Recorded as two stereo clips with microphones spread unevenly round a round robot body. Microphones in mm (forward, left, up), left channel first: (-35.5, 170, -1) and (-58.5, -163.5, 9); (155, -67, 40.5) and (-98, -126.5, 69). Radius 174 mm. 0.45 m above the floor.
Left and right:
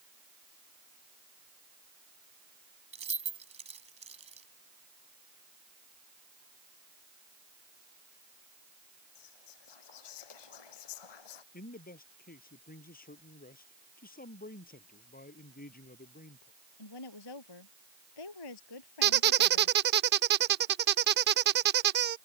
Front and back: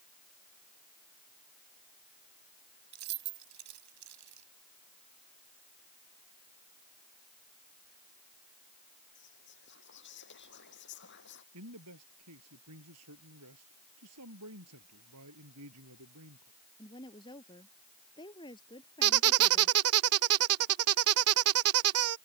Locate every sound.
2.9 s keys jangling: 165° right
9.2 s whispering: 70° left
11.5 s a man speaking: 150° left
16.8 s a woman speaking: 90° left
19.0 s a squeak: 150° right